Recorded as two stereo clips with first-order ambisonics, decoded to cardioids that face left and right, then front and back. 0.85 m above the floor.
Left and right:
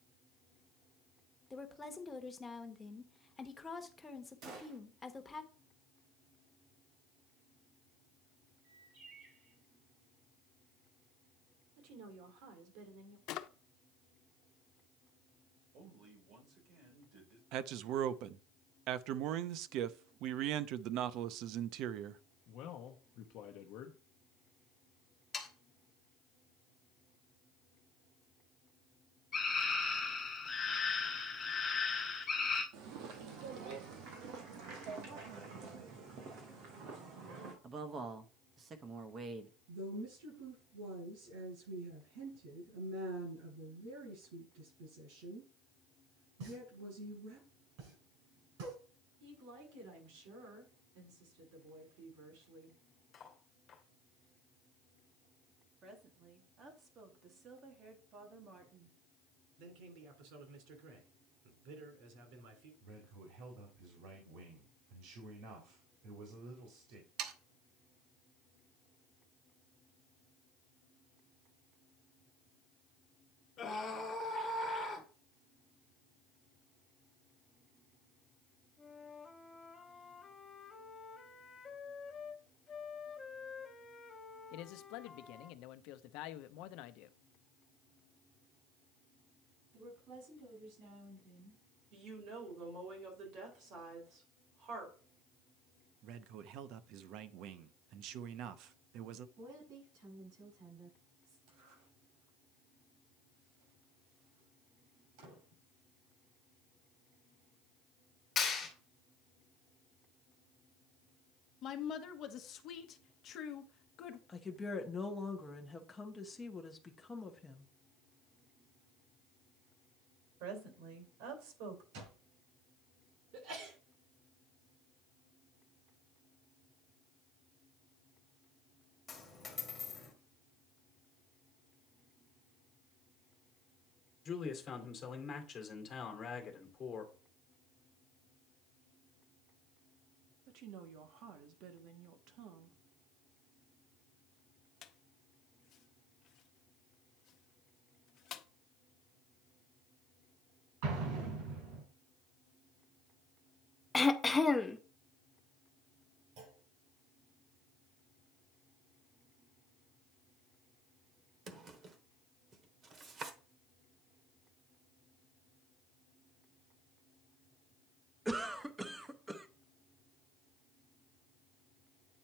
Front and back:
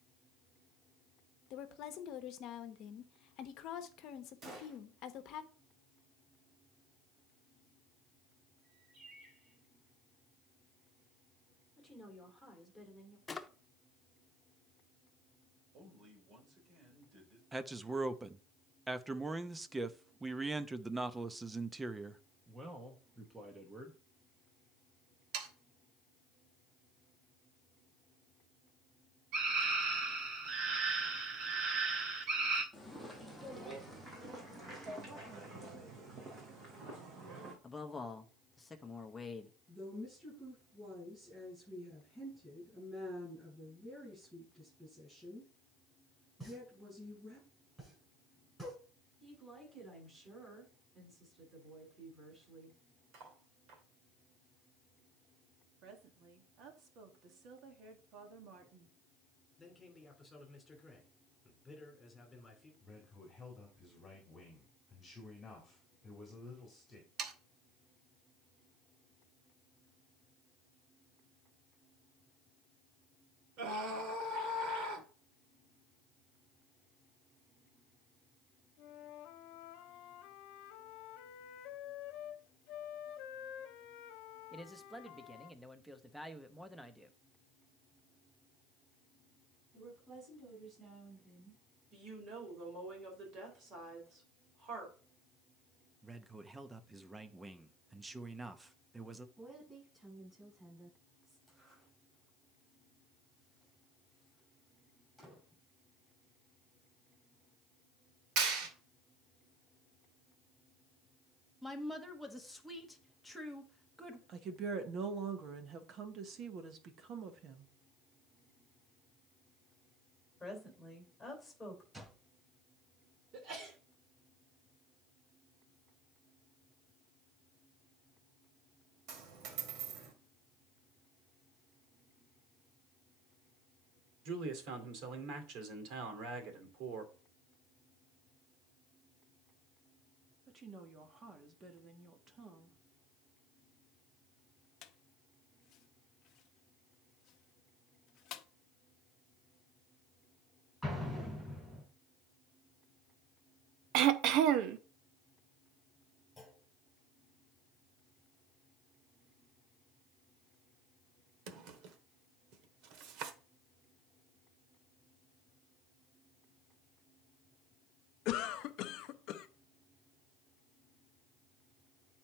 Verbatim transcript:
There were pleasant odors now and then, and he crossed currents of perfume as though packed. But you know your heart is better than your... Only once again did this... Hatches were open. After mooring the skiff, we re-entered the Nautilus's interior. Well, replied Edward. Above all, the sycamore weighed. Though Mister Booth was, as we have hinted, a man of a very sweet disposition, yet was he rep... He'd like it, I'm sure, insisted the boy feverishly. Presently, up spoke the silver-haired Father Martin. Then came the episode of Mister Gray. Bitter as have been my few... Redcoat held up his right wing, and sure enough, there was a little stick. It is a splendid beginning, and no one feels the value of it more than I do. There were pleasant odors now and then. You know the mowing of the death scythes. Harp. Redcoat held up his right wing, and sure enough, there was a... Boil beef tongue until tender. My mother was a sweet, true, good... I could bear it no longer and have come to see what has become of him. Presently, up spoke... Julius found him selling matches in town, ragged and poor. But you know your heart is better than your tongue. Ahem.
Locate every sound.
1.5 s a woman speaking: 15° left, 1.0 m
4.4 s a gunshot: 125° right, 2 m
8.6 s a bird: 130° right, 4.5 m
11.8 s a woman speaking: 95° right, 2.5 m
13.3 s a drawer: 75° left, 0.5 m
15.7 s a man speaking: 135° right, 4 m
17.5 s a man speaking: 105° right, 0.5 m
22.5 s a man speaking: 105° left, 0.9 m
25.3 s sawing: 165° left, 1.4 m
29.3 s a scream: 155° left, 2 m
32.7 s footsteps: 95° right, 1.7 m; by 37.5 s 130° right, 3.5 m
37.6 s a man speaking: 65° right, 0.8 m
39.7 s a woman speaking: 90° right, 6.5 m
46.4 s a pop: 100° right, 6.5 m
49.2 s a woman speaking: 105° right, 6.5 m
53.1 s cutlery clinking: 150° left, 2 m
55.8 s a woman speaking: 145° right, 2.0 m
59.6 s a man speaking: 75° right, 2.5 m
62.8 s a man speaking: 75° right, 2.0 m
67.2 s sawing: 130° right, 0.9 m
73.6 s a scream: 145° left, 2.5 m
78.8 s a flute: 15° left, 1.0 m
84.5 s a man speaking: 90° left, 0.7 m
89.7 s a woman speaking: 125° right, 5.5 m
91.9 s a woman speaking: 135° right, 4.5 m
96.0 s a man speaking: 105° right, 0.6 m
99.4 s a woman speaking: 95° right, 6 m
101.5 s a zipper: 95° right, 5.5 m
108.4 s a clap: 155° left, 2.5 m
111.6 s a woman speaking: 90° left, 1.1 m
114.3 s a woman speaking: 165° left, 1.0 m
120.4 s a woman speaking: 85° right, 2.5 m
121.9 s an alarm clock: 95° right, 6 m
123.3 s a sneeze: 130° right, 2.5 m
129.1 s a dropped coin: 165° left, 2 m
134.2 s a man speaking: 155° left, 2.5 m
140.5 s a woman speaking: 115° right, 1.4 m
144.8 s a squeak: 40° left, 0.6 m
150.8 s an explosion: 90° right, 5.5 m
153.9 s throat clearing: 170° left, 0.5 m
156.4 s a clunk: 80° right, 4 m
161.5 s a drawer: 150° right, 1.0 m
168.2 s a cough: 10° right, 0.5 m